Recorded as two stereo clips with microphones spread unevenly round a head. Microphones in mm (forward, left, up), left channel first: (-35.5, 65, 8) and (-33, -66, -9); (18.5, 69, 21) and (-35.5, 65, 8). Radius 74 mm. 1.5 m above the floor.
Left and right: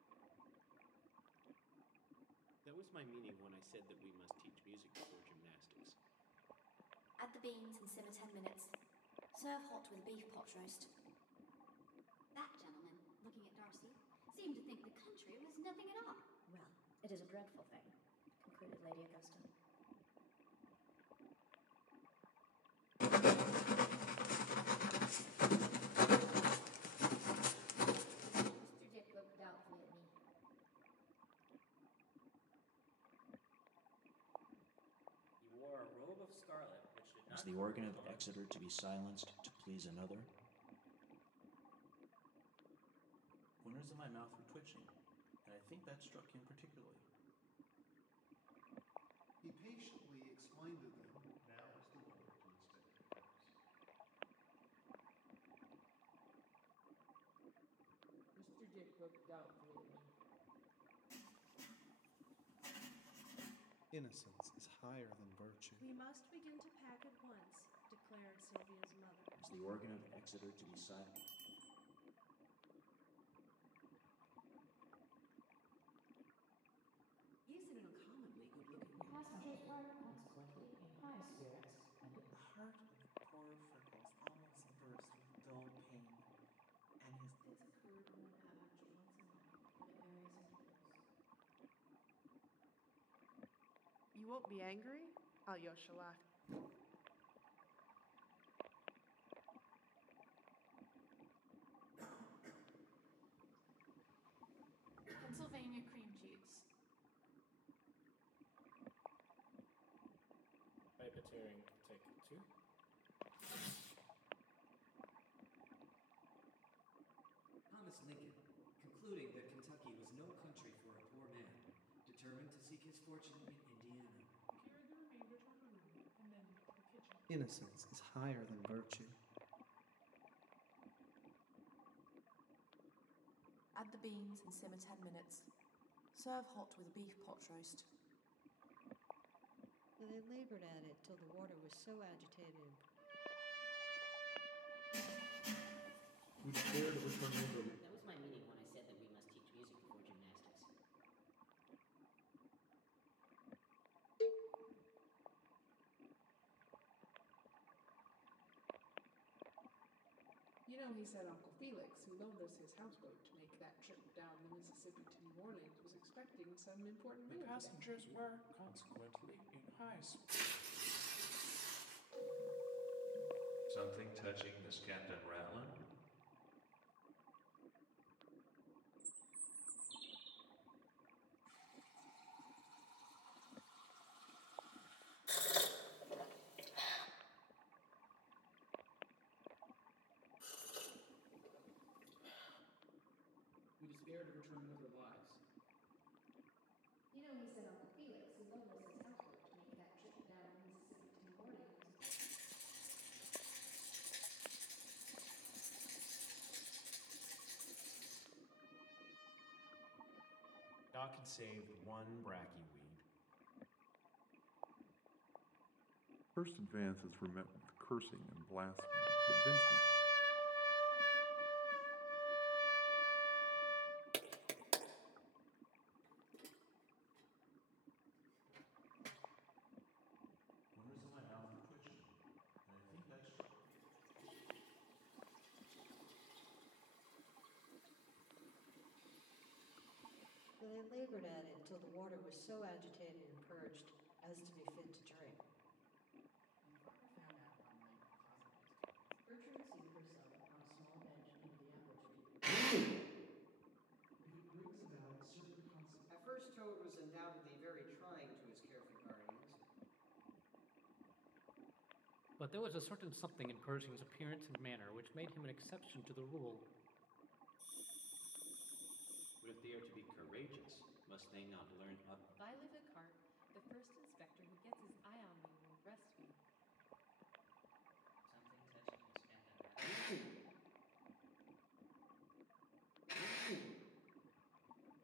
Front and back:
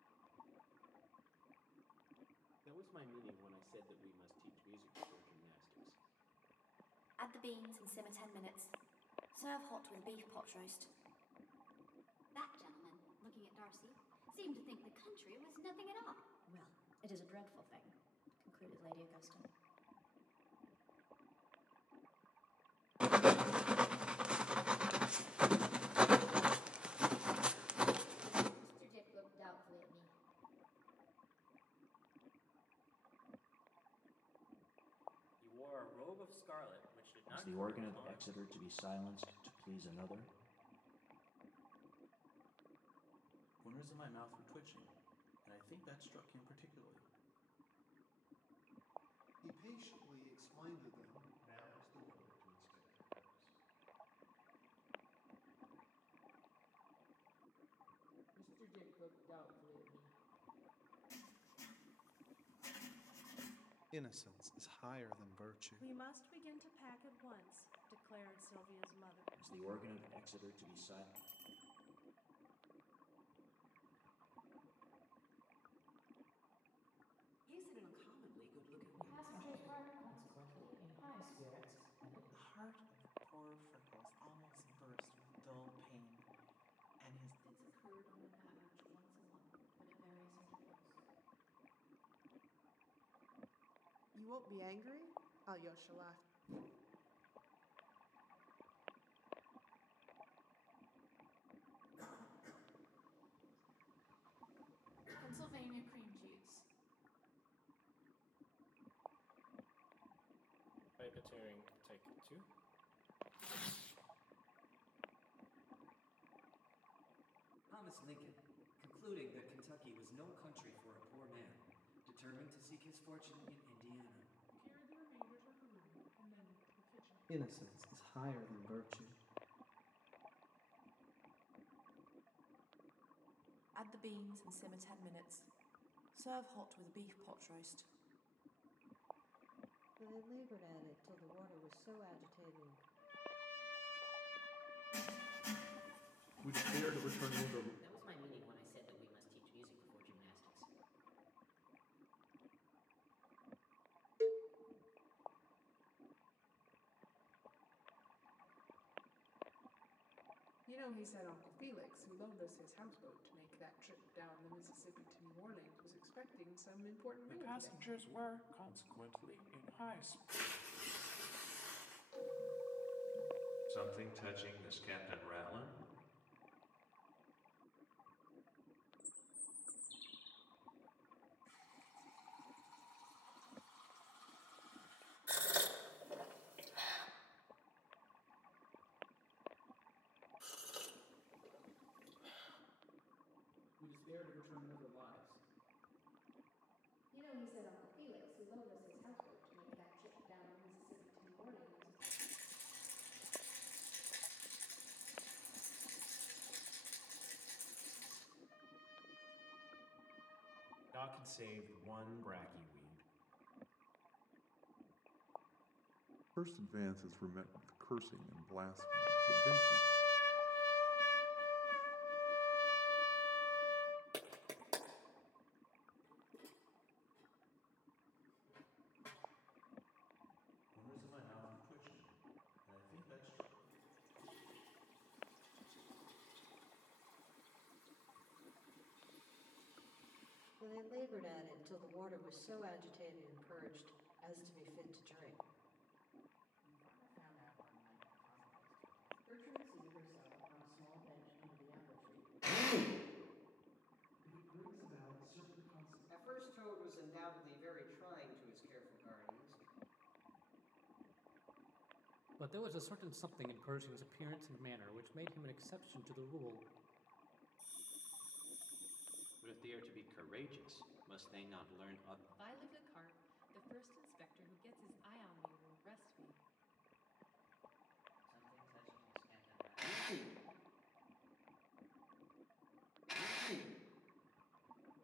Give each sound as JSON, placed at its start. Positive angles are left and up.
{"t": 2.6, "sound": "a man speaking", "azimuth_deg": -120, "distance_m": 0.8}
{"t": 5.0, "sound": "a snare drum", "azimuth_deg": -45, "distance_m": 1.9}
{"t": 7.2, "sound": "a woman speaking", "azimuth_deg": 60, "distance_m": 1.5}
{"t": 12.3, "sound": "a woman speaking", "azimuth_deg": 65, "distance_m": 2.5}
{"t": 16.5, "sound": "a woman speaking", "azimuth_deg": 90, "distance_m": 3.0}
{"t": 23.0, "sound": "writing", "azimuth_deg": 110, "distance_m": 0.5}
{"t": 28.6, "sound": "a woman speaking", "azimuth_deg": 15, "distance_m": 4.0}
{"t": 35.4, "sound": "a man speaking", "azimuth_deg": 60, "distance_m": 1.6}
{"t": 37.3, "sound": "a man speaking", "azimuth_deg": -45, "distance_m": 0.6}
{"t": 43.6, "sound": "a man speaking", "azimuth_deg": -10, "distance_m": 1.1}
{"t": 49.4, "sound": "a man speaking", "azimuth_deg": 10, "distance_m": 4.0}
{"t": 51.4, "sound": "a man speaking", "azimuth_deg": 35, "distance_m": 7.5}
{"t": 58.4, "sound": "a woman speaking", "azimuth_deg": -15, "distance_m": 0.9}
{"t": 61.1, "sound": "writing", "azimuth_deg": 20, "distance_m": 1.4}
{"t": 63.9, "sound": "a man speaking", "azimuth_deg": 115, "distance_m": 0.5}
{"t": 65.8, "sound": "a woman speaking", "azimuth_deg": 55, "distance_m": 0.9}
{"t": 69.3, "sound": "a man speaking", "azimuth_deg": 155, "distance_m": 3.0}
{"t": 71.2, "sound": "a bicycle bell", "azimuth_deg": -45, "distance_m": 6.0}
{"t": 77.5, "sound": "a woman speaking", "azimuth_deg": 70, "distance_m": 5.5}
{"t": 79.0, "sound": "a woman speaking", "azimuth_deg": 45, "distance_m": 6.5}
{"t": 82.3, "sound": "a woman speaking", "azimuth_deg": 80, "distance_m": 2.5}
{"t": 87.4, "sound": "a woman speaking", "azimuth_deg": 50, "distance_m": 6.0}
{"t": 94.2, "sound": "a woman speaking", "azimuth_deg": 170, "distance_m": 0.5}
{"t": 96.4, "sound": "a whoosh", "azimuth_deg": -155, "distance_m": 0.8}
{"t": 102.0, "sound": "a cough", "azimuth_deg": 0, "distance_m": 8.0}
{"t": 105.2, "sound": "a woman speaking", "azimuth_deg": 0, "distance_m": 2.0}
{"t": 111.0, "sound": "tearing paper", "azimuth_deg": 65, "distance_m": 0.9}
{"t": 117.7, "sound": "a man speaking", "azimuth_deg": 45, "distance_m": 8.0}
{"t": 124.5, "sound": "a woman speaking", "azimuth_deg": -5, "distance_m": 5.0}
{"t": 127.3, "sound": "a man speaking", "azimuth_deg": -110, "distance_m": 0.6}
{"t": 133.8, "sound": "a woman speaking", "azimuth_deg": 160, "distance_m": 1.0}
{"t": 140.0, "sound": "a woman speaking", "azimuth_deg": -120, "distance_m": 0.6}
{"t": 143.0, "sound": "a trumpet", "azimuth_deg": 5, "distance_m": 2.0}
{"t": 144.9, "sound": "writing", "azimuth_deg": 40, "distance_m": 4.5}
{"t": 146.4, "sound": "a man speaking", "azimuth_deg": 55, "distance_m": 0.8}
{"t": 147.8, "sound": "a man speaking", "azimuth_deg": 40, "distance_m": 6.5}
{"t": 154.2, "sound": "a cowbell", "azimuth_deg": 145, "distance_m": 0.5}
{"t": 160.7, "sound": "a woman speaking", "azimuth_deg": 35, "distance_m": 2.0}
{"t": 167.3, "sound": "a woman speaking", "azimuth_deg": 60, "distance_m": 1.3}
{"t": 170.3, "sound": "tearing paper", "azimuth_deg": -50, "distance_m": 2.5}
{"t": 172.1, "sound": "a phone ringing", "azimuth_deg": -10, "distance_m": 6.5}
{"t": 173.7, "sound": "a man speaking", "azimuth_deg": 50, "distance_m": 5.5}
{"t": 179.0, "sound": "a bird", "azimuth_deg": 0, "distance_m": 0.5}
{"t": 181.4, "sound": "a running tap", "azimuth_deg": 35, "distance_m": 7.5}
{"t": 185.3, "sound": "a gasp", "azimuth_deg": 130, "distance_m": 3.5}
{"t": 190.4, "sound": "a gasp", "azimuth_deg": 105, "distance_m": 2.5}
{"t": 193.8, "sound": "a man speaking", "azimuth_deg": -50, "distance_m": 9.0}
{"t": 197.1, "sound": "a woman speaking", "azimuth_deg": 25, "distance_m": 6.5}
{"t": 202.0, "sound": "a rattle", "azimuth_deg": 45, "distance_m": 2.0}
{"t": 208.4, "sound": "a trumpet", "azimuth_deg": 25, "distance_m": 9.0}
{"t": 210.9, "sound": "a man speaking", "azimuth_deg": 155, "distance_m": 2.0}
{"t": 216.4, "sound": "a man speaking", "azimuth_deg": 165, "distance_m": 0.5}
{"t": 218.8, "sound": "a trumpet", "azimuth_deg": 30, "distance_m": 0.7}
{"t": 224.1, "sound": "a clap", "azimuth_deg": -135, "distance_m": 0.8}
{"t": 226.0, "sound": "dishes clattering", "azimuth_deg": -50, "distance_m": 1.3}
{"t": 230.7, "sound": "a man speaking", "azimuth_deg": 40, "distance_m": 5.5}
{"t": 233.6, "sound": "a toilet flushing", "azimuth_deg": 40, "distance_m": 9.0}
{"t": 240.6, "sound": "a woman speaking", "azimuth_deg": 120, "distance_m": 2.5}
{"t": 246.6, "sound": "a man speaking", "azimuth_deg": -40, "distance_m": 6.0}
{"t": 249.3, "sound": "a woman speaking", "azimuth_deg": -35, "distance_m": 8.5}
{"t": 252.4, "sound": "a drill", "azimuth_deg": 0, "distance_m": 3.5}
{"t": 254.2, "sound": "a man speaking", "azimuth_deg": -35, "distance_m": 8.5}
{"t": 256.1, "sound": "a man speaking", "azimuth_deg": 0, "distance_m": 8.0}
{"t": 262.4, "sound": "a man speaking", "azimuth_deg": 165, "distance_m": 0.7}
{"t": 267.6, "sound": "a bell", "azimuth_deg": 25, "distance_m": 9.5}
{"t": 269.4, "sound": "a man speaking", "azimuth_deg": 110, "distance_m": 1.6}
{"t": 272.3, "sound": "a woman speaking", "azimuth_deg": 90, "distance_m": 3.5}
{"t": 278.3, "sound": "a man speaking", "azimuth_deg": -40, "distance_m": 4.5}
{"t": 279.8, "sound": "a drill", "azimuth_deg": 100, "distance_m": 1.8}